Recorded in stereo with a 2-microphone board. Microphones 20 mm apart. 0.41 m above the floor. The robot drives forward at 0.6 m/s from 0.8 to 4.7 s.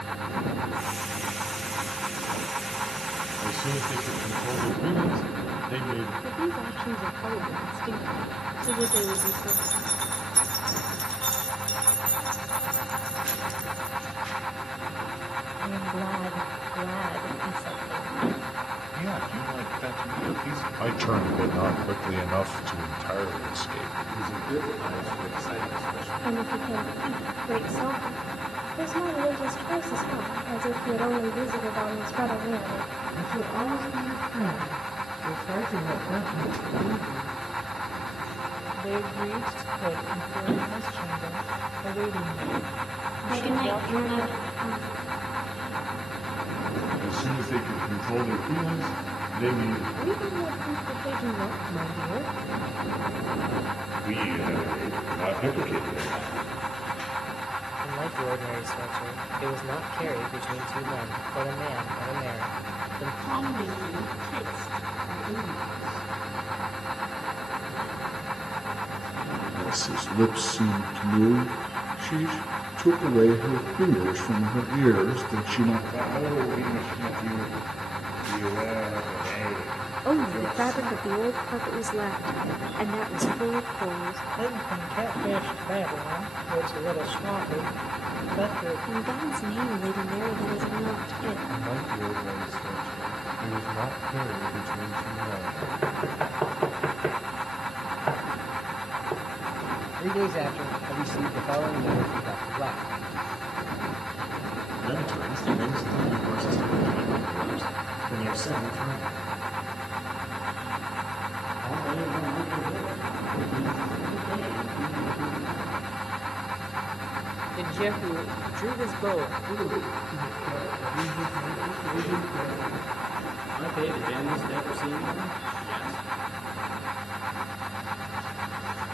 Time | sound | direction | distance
3.4 | a man speaking | 55° right (ahead or behind) | 2 m
6.2 | a woman speaking | 35° left (ahead or behind) | 1.3 m
8.6 | keys jangling | 70° left (ahead or behind) | 7.5 m
15.6 | a woman speaking | 35° left (ahead or behind) | 1.6 m
18.9 | a man speaking | 65° right (ahead or behind) | 2.5 m
20.8 | a man speaking | 15° left (ahead or behind) | 1.7 m
24.1 | a man speaking | 5° left (ahead or behind) | 6 m
26.2 | a woman speaking | 50° right (ahead or behind) | 1.9 m
33.1 | a woman speaking | 25° right (ahead or behind) | 6 m
38.8 | a woman speaking | 35° left (ahead or behind) | 1.5 m
43.3 | a woman speaking | 60° left (ahead or behind) | 5 m
47.0 | a man speaking | 5° left (ahead or behind) | 2.5 m
50.0 | a woman speaking | 40° left (ahead or behind) | 1.3 m
54.0 | a man speaking | 40° left (ahead or behind) | 8.5 m
57.8 | a man speaking | 45° left (ahead or behind) | 1.4 m
63.2 | a woman speaking | 50° right (ahead or behind) | 4.5 m
69.5 | a man speaking | 5° left (ahead or behind) | 4 m
75.9 | a man speaking | 40° left (ahead or behind) | 5.5 m
80.0 | a woman speaking | centre (ahead or behind) | 0.8 m
84.4 | a man speaking | 50° right (ahead or behind) | 1.6 m
88.9 | a woman speaking | 15° left (ahead or behind) | 1.5 m
91.5 | a man speaking | 40° left (ahead or behind) | 1.7 m
95.6 | knocking | 50° right (ahead or behind) | 1.0 m
100.0 | a man speaking | 55° right (ahead or behind) | 1.7 m
104.8 | a man speaking | 45° left (ahead or behind) | 6 m
111.6 | a man speaking | 85° left | 9.5 m
117.6 | a woman speaking | 10° right (ahead or behind) | 1.4 m
119.5 | a man speaking | 5° left (ahead or behind) | 7 m
123.6 | a man speaking | centre (ahead or behind) | 5 m